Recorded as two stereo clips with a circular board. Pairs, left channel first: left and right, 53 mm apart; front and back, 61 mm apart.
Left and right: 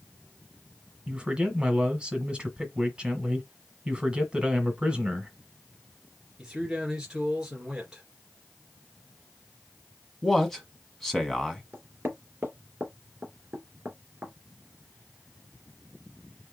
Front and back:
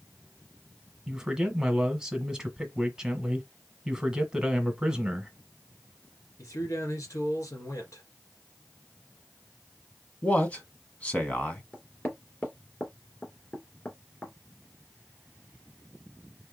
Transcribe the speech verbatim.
"You forget, my love," said Mister Pickwick gently, "you forget that I am a prisoner." He threw down his tools and went. "What?" say I.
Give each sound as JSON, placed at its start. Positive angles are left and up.
{"t": 1.1, "sound": "a man speaking", "azimuth_deg": -120, "distance_m": 1.4}
{"t": 6.4, "sound": "a man speaking", "azimuth_deg": -15, "distance_m": 2.0}
{"t": 10.2, "sound": "a man speaking", "azimuth_deg": 15, "distance_m": 1.0}
{"t": 11.7, "sound": "knocking", "azimuth_deg": -55, "distance_m": 2.5}